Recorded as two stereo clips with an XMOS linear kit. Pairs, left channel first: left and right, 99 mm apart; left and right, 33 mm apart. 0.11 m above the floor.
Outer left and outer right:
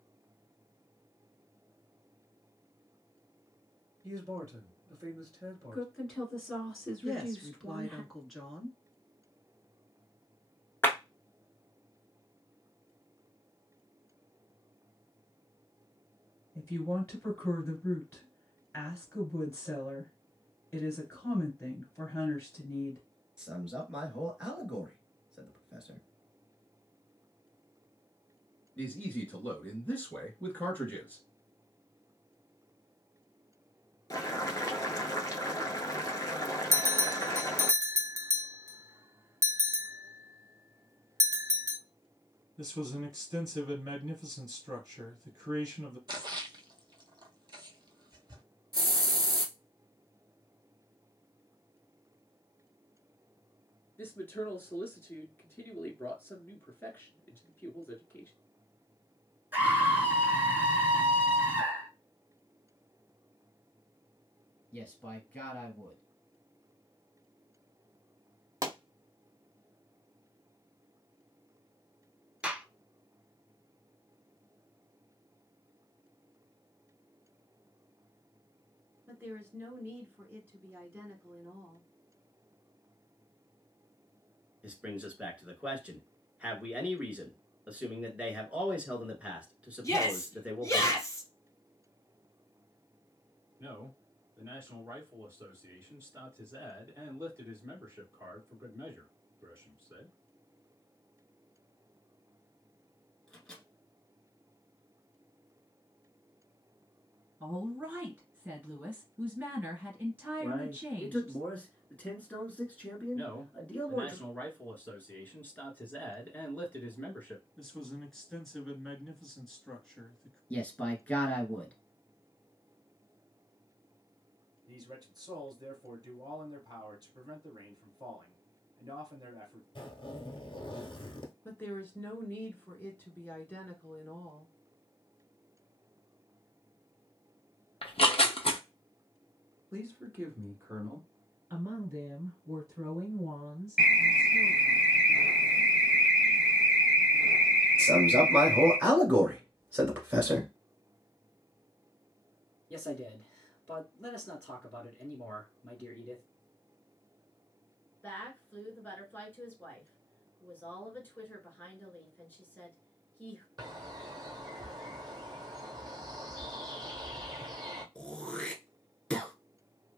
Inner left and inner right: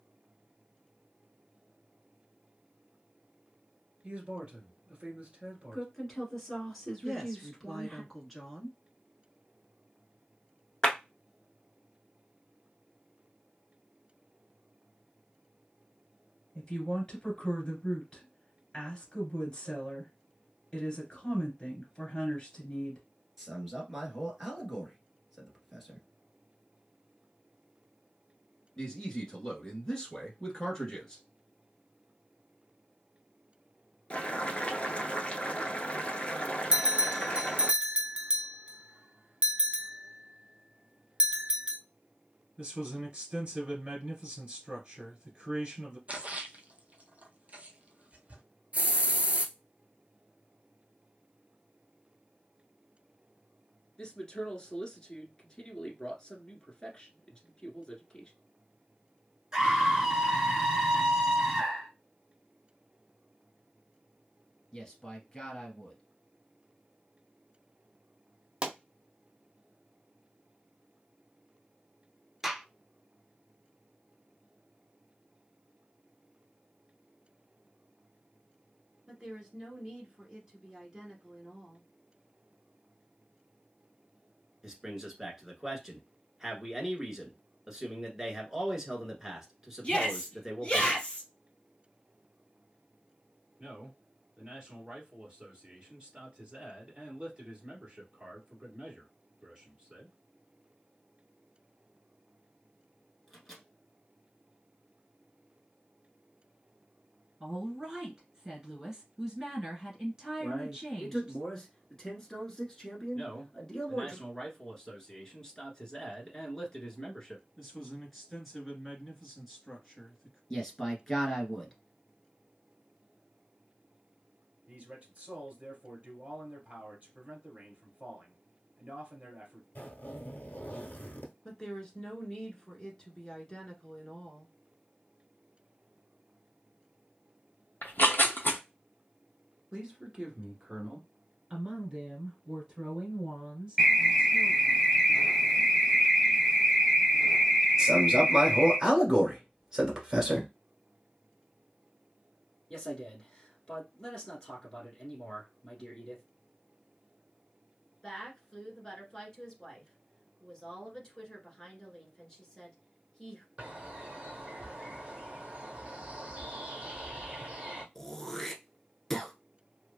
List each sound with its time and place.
4.0 s a man speaking: 35° right (ahead or behind), 1.6 m
5.7 s a woman speaking: centre (ahead or behind), 1.6 m
7.0 s a woman speaking: centre (ahead or behind), 1.1 m
10.8 s a clap: 20° left (ahead or behind), 0.9 m
16.6 s a woman speaking: 15° left (ahead or behind), 1.9 m
23.4 s a man speaking: 10° right (ahead or behind), 1.4 m
28.8 s a man speaking: 15° left (ahead or behind), 1.2 m
34.1 s boiling: 40° left (ahead or behind), 0.7 m
36.7 s a bell: 30° right (ahead or behind), 0.5 m
42.6 s a man speaking: 35° right (ahead or behind), 1.8 m
46.1 s a splash: 45° right (ahead or behind), 0.6 m
48.7 s a hiss: 45° right (ahead or behind), 0.7 m
54.0 s a woman speaking: 20° left (ahead or behind), 1.2 m
59.5 s a scream: 20° right (ahead or behind), 1.2 m
64.7 s a man speaking: 15° left (ahead or behind), 1.6 m
68.6 s a pop: 35° right (ahead or behind), 0.9 m
72.4 s a gunshot: 10° right (ahead or behind), 0.5 m
79.1 s a woman speaking: 20° right (ahead or behind), 1.4 m
84.6 s a man speaking: 15° right (ahead or behind), 1.1 m
89.8 s a shout: 30° left (ahead or behind), 1.7 m
93.6 s a man speaking: 25° right (ahead or behind), 1.5 m
103.3 s a microwave: 5° left (ahead or behind), 1.4 m
107.4 s a woman speaking: 20° right (ahead or behind), 2 m
110.4 s a man speaking: 15° left (ahead or behind), 1.1 m
113.2 s a man speaking: 15° left (ahead or behind), 1.7 m
117.6 s a man speaking: 5° left (ahead or behind), 1.6 m
120.5 s a man speaking: 15° left (ahead or behind), 1.2 m
124.7 s a man speaking: 45° right (ahead or behind), 1.6 m
129.8 s a zipper: 60° left (ahead or behind), 1.0 m
131.4 s a woman speaking: 20° left (ahead or behind), 1.2 m
137.8 s tearing paper: 80° left, 0.6 m
139.7 s a man speaking: 25° right (ahead or behind), 1.3 m
141.5 s a woman speaking: 30° right (ahead or behind), 1.9 m
143.8 s an alarm: 5° right (ahead or behind), 1.0 m
147.8 s a man speaking: 20° right (ahead or behind), 1.8 m
152.7 s a man speaking: 20° left (ahead or behind), 1.3 m
158.0 s a woman speaking: 20° left (ahead or behind), 1.4 m
163.6 s a bird: 45° right (ahead or behind), 1.0 m
167.9 s throat clearing: 10° left (ahead or behind), 0.6 m